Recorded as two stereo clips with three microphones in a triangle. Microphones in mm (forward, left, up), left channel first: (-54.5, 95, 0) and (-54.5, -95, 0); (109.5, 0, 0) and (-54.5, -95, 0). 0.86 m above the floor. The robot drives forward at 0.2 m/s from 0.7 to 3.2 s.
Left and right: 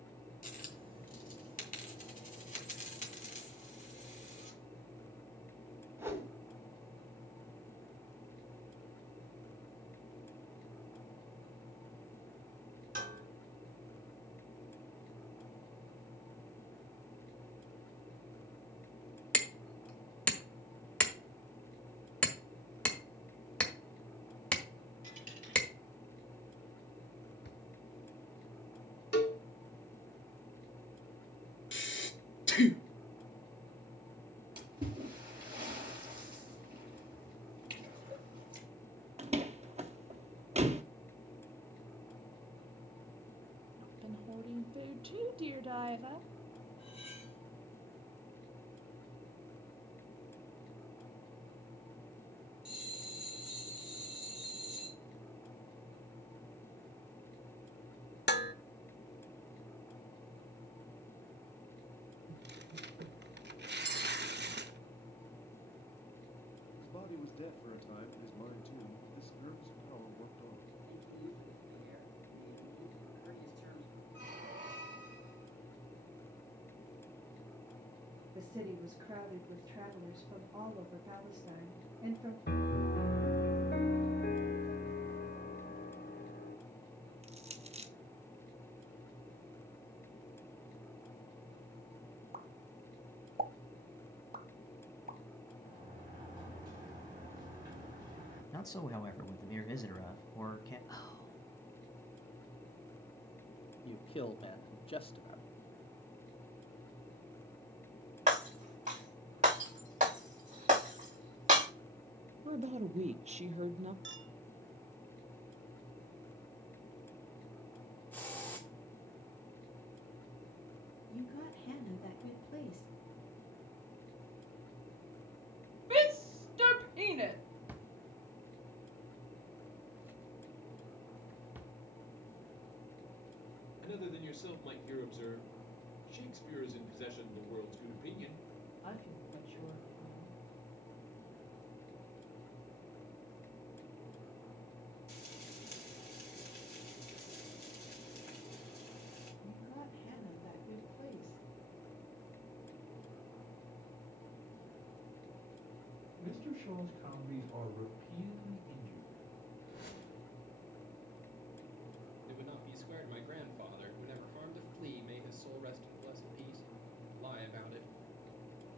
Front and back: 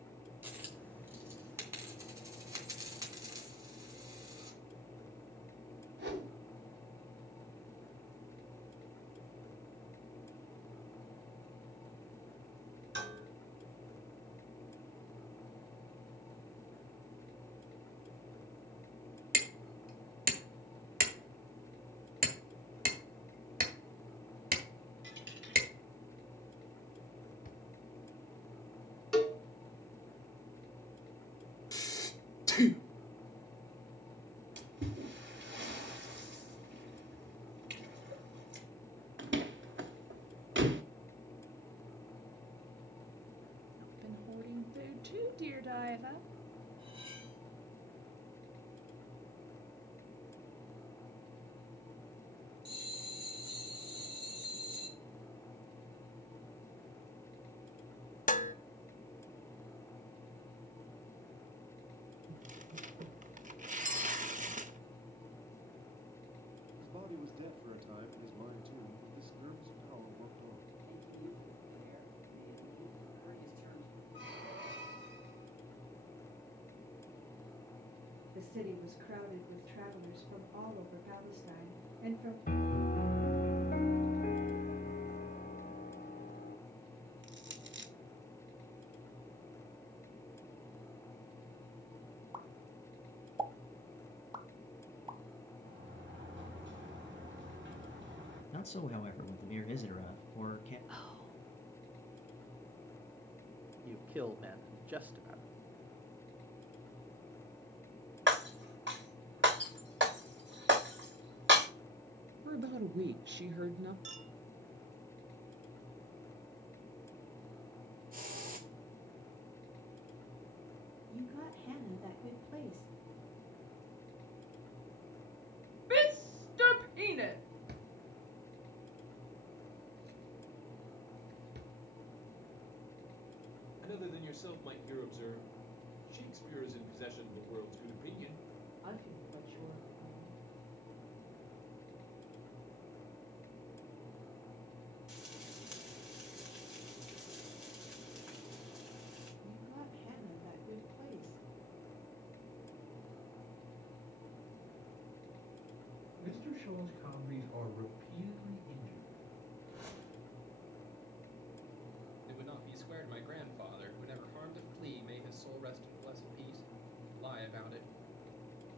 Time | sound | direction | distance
0.4 | a dropped coin | 130° left | 2 m
6.0 | a whoosh | 165° right | 1.4 m
12.9 | dishes clattering | 135° right | 5 m
19.3 | hammering | 175° left | 1.7 m
25.0 | a dropped coin | 140° right | 4.5 m
27.4 | a drawer | 70° left | 0.9 m
29.1 | a cowbell | 120° left | 2 m
31.7 | breathing | 100° left | 0.9 m
34.6 | a splash | 155° right | 4 m
39.2 | a door slam | 145° right | 0.9 m
43.8 | a woman speaking | 150° right | 0.9 m
46.8 | cutlery clinking | 145° left | 3 m
52.6 | a bell | 175° right | 3 m
58.3 | dishes clattering | 70° left | 0.5 m
62.3 | tearing paper | 105° right | 0.7 m
63.9 | a bell | 75° left | 1.8 m
66.8 | a man speaking | 150° left | 1.2 m
70.9 | a man speaking | 110° right | 4.5 m
74.1 | a squeak | 140° right | 5 m
78.3 | a woman speaking | 155° right | 1.8 m
82.5 | a piano | 65° left | 1.0 m
87.2 | crushing | 145° right | 0.9 m
92.3 | a pop | 90° right | 0.9 m
95.6 | a sliding door | 155° right | 4 m
98.5 | a man speaking | 35° left | 0.9 m
100.9 | whispering | 130° left | 1.0 m
103.8 | a man speaking | 135° left | 0.8 m
108.3 | breaking glass | 140° right | 5 m
112.5 | a woman speaking | 145° right | 0.7 m
114.0 | a clink | 100° right | 0.8 m
118.1 | a hiss | 170° left | 1.8 m
121.1 | a woman speaking | 130° left | 1.7 m
125.9 | a shout | 145° right | 2 m
127.7 | a drawer | 170° right | 0.7 m
133.8 | a man speaking | 105° left | 2.5 m
138.8 | a woman speaking | 145° left | 3 m
145.1 | frying | 125° left | 3 m
149.4 | a woman speaking | 140° left | 2 m
156.2 | a man speaking | 145° right | 4 m
159.6 | a whoosh | 115° left | 3.5 m
162.3 | a man speaking | 130° right | 2.0 m